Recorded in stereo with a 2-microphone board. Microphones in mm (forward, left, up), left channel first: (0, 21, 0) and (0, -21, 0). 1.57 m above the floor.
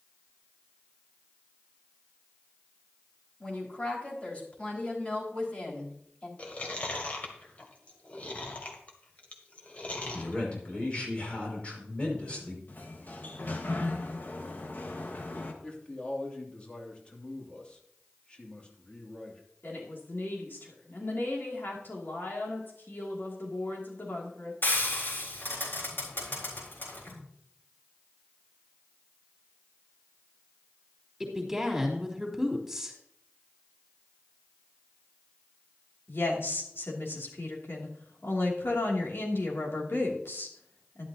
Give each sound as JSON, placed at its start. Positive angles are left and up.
{"t": 3.4, "sound": "a woman speaking", "side_deg": 30, "distance_m": 3.5}
{"t": 6.4, "sound": "chewing", "side_deg": 35, "distance_m": 1.9}
{"t": 10.1, "sound": "a man speaking", "side_deg": 30, "distance_m": 5.5}
{"t": 12.7, "sound": "a sliding door", "side_deg": 45, "distance_m": 1.6}
{"t": 15.6, "sound": "a man speaking", "side_deg": 25, "distance_m": 2.5}
{"t": 19.6, "sound": "a woman speaking", "side_deg": 60, "distance_m": 2.5}
{"t": 24.6, "sound": "frying", "side_deg": 60, "distance_m": 4.0}
{"t": 31.2, "sound": "a woman speaking", "side_deg": -10, "distance_m": 3.0}
{"t": 36.1, "sound": "a woman speaking", "side_deg": 65, "distance_m": 2.5}